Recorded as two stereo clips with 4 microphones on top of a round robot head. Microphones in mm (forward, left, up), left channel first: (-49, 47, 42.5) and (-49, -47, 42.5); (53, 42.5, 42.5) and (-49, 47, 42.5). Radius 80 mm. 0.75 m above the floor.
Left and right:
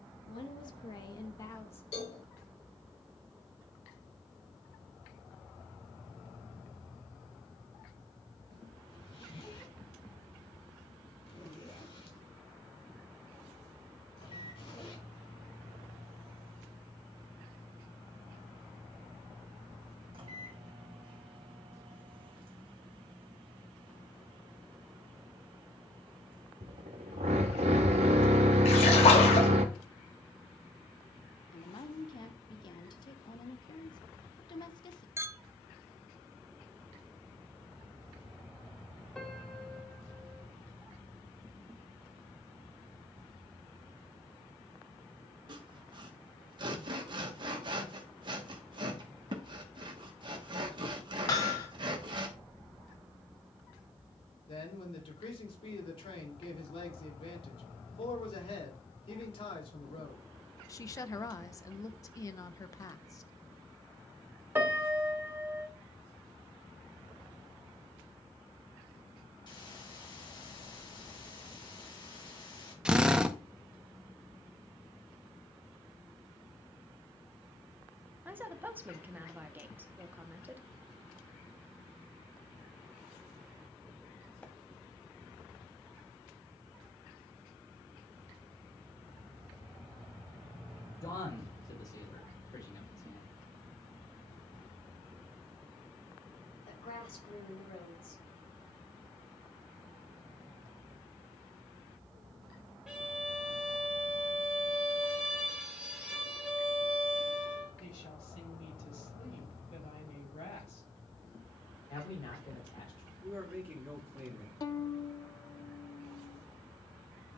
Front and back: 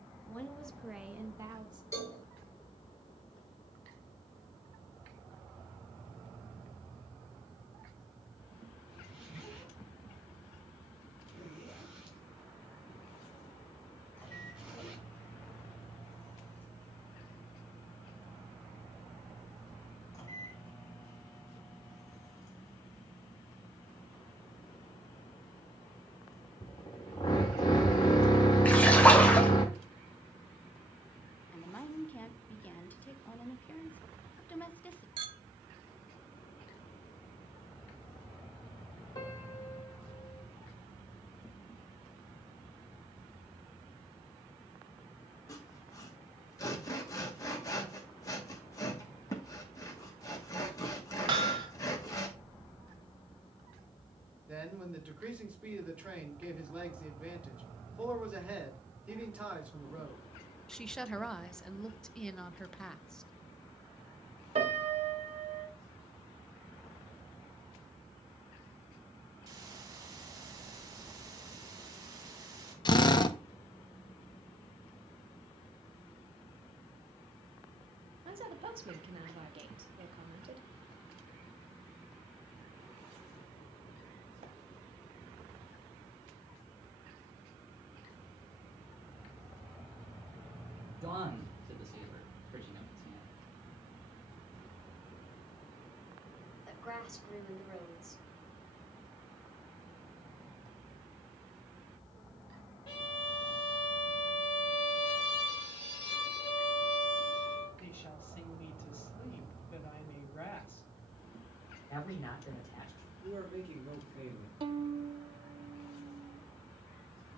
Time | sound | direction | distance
0.2 | a woman speaking | 65° left | 1.4 m
1.9 | a cowbell | 60° left | 5.5 m
8.9 | a zipper | 95° left | 5.5 m
14.2 | a microwave | 65° left | 3.5 m
20.1 | a microwave | 60° right | 1.5 m
26.6 | a drill | 65° right | 0.7 m
28.6 | a splash | 75° left | 1.4 m
31.5 | a woman speaking | 70° left | 0.8 m
35.2 | a clink | 150° right | 0.6 m
39.1 | a piano | 10° left | 1.4 m
45.5 | sawing | 60° right | 1.1 m
51.3 | hammering | 135° left | 1.6 m
54.5 | a man speaking | 100° left | 2.5 m
60.7 | a woman speaking | 80° left | 0.7 m
64.5 | a piano | 155° right | 1.6 m
69.5 | a hiss | 125° left | 1.8 m
72.8 | a drill | 10° right | 0.5 m
78.2 | a woman speaking | 160° right | 1.0 m
84.4 | a splash | 165° left | 1.1 m
91.0 | a man speaking | 125° left | 2.5 m
96.7 | a woman speaking | 80° left | 4.5 m
102.9 | a violin | 10° right | 1.6 m
107.8 | a woman speaking | 65° left | 3.5 m
111.9 | a man speaking | 50° left | 4.5 m
113.2 | a man speaking | 155° right | 1.7 m
114.6 | a violin | 140° left | 0.6 m